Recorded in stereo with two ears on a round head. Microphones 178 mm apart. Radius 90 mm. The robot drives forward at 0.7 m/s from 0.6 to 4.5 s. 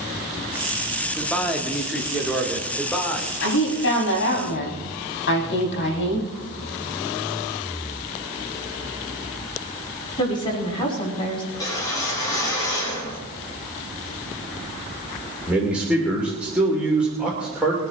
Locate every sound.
1.1 s a man speaking: 5° left (ahead or behind), 1.9 m
3.4 s a woman speaking: 70° left (ahead or behind), 6 m; by 6.3 s 60° left (ahead or behind), 6 m
10.2 s a woman speaking: 25° left (ahead or behind), 6.5 m
11.5 s a whoosh: 20° left (ahead or behind), 5.5 m
15.5 s a man speaking: 5° right (ahead or behind), 3 m